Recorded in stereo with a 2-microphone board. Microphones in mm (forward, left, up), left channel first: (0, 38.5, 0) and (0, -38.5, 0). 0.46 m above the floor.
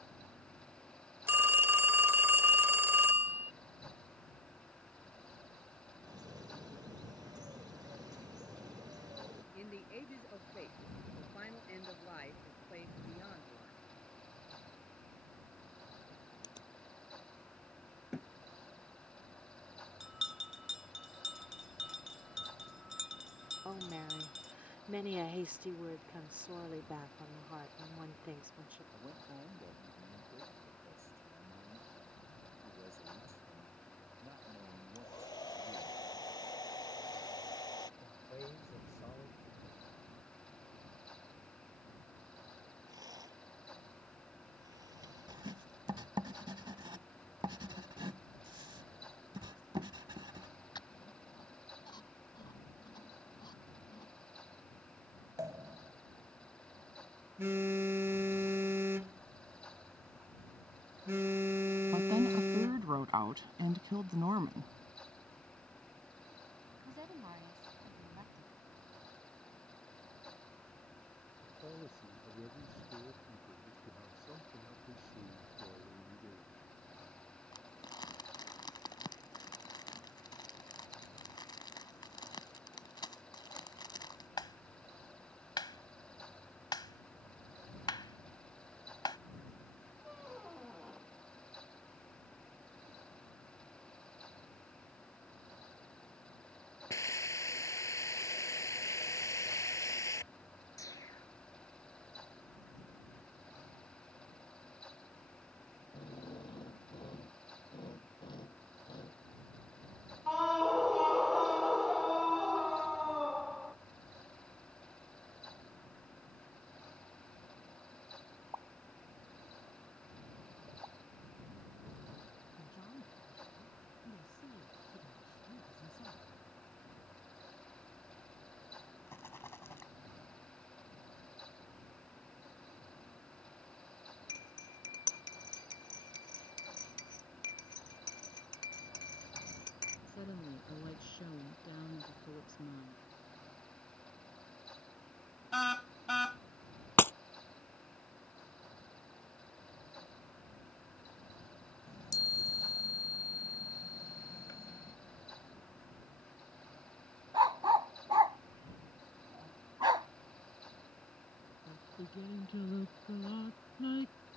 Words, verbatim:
In the ages of faith, the final end of life is placed beyond life. Oh, Mary, many a hasty word comes sorely back on the heart when one thinks one should. I went home that evening and prayed for the first time, my irresolute and not knowing what to do. In praise and solitude. But then a third rode out and killed the Norman. Cosette and Marius had been elected. The policy of every storekeeper is to have something up his sleeve for a rainy day. John finished it. He'll say he don't excuse himself. Suddenly a light shone down into Philip's mind. It's beginning to look a lot like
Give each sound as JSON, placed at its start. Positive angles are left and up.
{"t": 1.3, "sound": "a phone ringing", "side_deg": -30}
{"t": 6.0, "sound": "a bird", "side_deg": -55}
{"t": 9.5, "sound": "a man speaking", "side_deg": 20}
{"t": 16.4, "sound": "a finger snap", "side_deg": 65}
{"t": 18.1, "sound": "a thud", "side_deg": 0}
{"t": 20.0, "sound": "a bell", "side_deg": -5}
{"t": 23.6, "sound": "a woman speaking", "side_deg": -20}
{"t": 28.9, "sound": "a man speaking", "side_deg": -35}
{"t": 35.0, "sound": "a hair dryer", "side_deg": 60}
{"t": 38.0, "sound": "a man speaking", "side_deg": 45}
{"t": 42.9, "sound": "a rattle", "side_deg": -55}
{"t": 45.3, "sound": "writing", "side_deg": -70}
{"t": 50.8, "sound": "a squeak", "side_deg": 70}
{"t": 55.4, "sound": "a pop", "side_deg": -50}
{"t": 57.4, "sound": "a phone buzzing", "side_deg": -30}
{"t": 61.9, "sound": "a woman speaking", "side_deg": -65}
{"t": 66.8, "sound": "a woman speaking", "side_deg": -55}
{"t": 71.4, "sound": "a man speaking", "side_deg": -5}
{"t": 77.5, "sound": "crumpling", "side_deg": 65}
{"t": 84.4, "sound": "a clap", "side_deg": 65}
{"t": 90.0, "sound": "a squeak", "side_deg": -10}
{"t": 96.9, "sound": "a hiss", "side_deg": 40}
{"t": 100.8, "sound": "a whoosh", "side_deg": 45}
{"t": 105.9, "sound": "a drill", "side_deg": 80}
{"t": 110.3, "sound": "a scream", "side_deg": -5}
{"t": 118.5, "sound": "a pop", "side_deg": -50}
{"t": 122.6, "sound": "a man speaking", "side_deg": 65}
{"t": 129.1, "sound": "a rattle", "side_deg": 30}
{"t": 134.3, "sound": "cutlery clinking", "side_deg": 65}
{"t": 140.1, "sound": "a woman speaking", "side_deg": 70}
{"t": 145.5, "sound": "a car horn", "side_deg": 0}
{"t": 147.0, "sound": "breaking glass", "side_deg": 30}
{"t": 151.9, "sound": "a chime", "side_deg": 55}
{"t": 157.3, "sound": "a dog barking", "side_deg": -80}
{"t": 161.7, "sound": "singing", "side_deg": 80}